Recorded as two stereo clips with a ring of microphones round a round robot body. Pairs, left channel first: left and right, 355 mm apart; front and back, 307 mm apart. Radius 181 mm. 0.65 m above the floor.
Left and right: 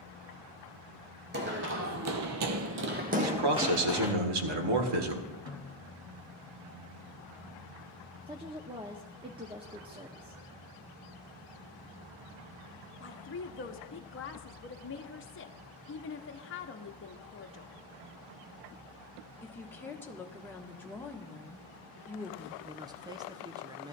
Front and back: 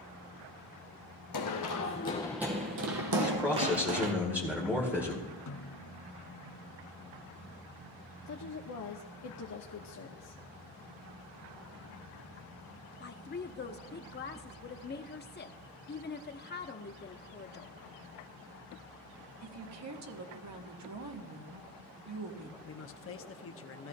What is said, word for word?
These processes are known as metamorphism. Such as it was, it did us good service. Why, three of those big glasses would have made her sick, even if it had only been cordial. If you care to look around the drawing room, you will think we must face the future and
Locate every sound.
1.3 s running footsteps: 30° right, 1.5 m; by 4.1 s 170° right, 2 m
3.2 s a man speaking: 95° right, 1.7 m
5.5 s a snare drum: 25° left, 1.8 m
8.3 s a woman speaking: 15° right, 0.8 m
13.0 s a woman speaking: 45° left, 1.0 m
19.4 s a woman speaking: 175° left, 1.5 m
22.6 s a man speaking: 15° right, 0.8 m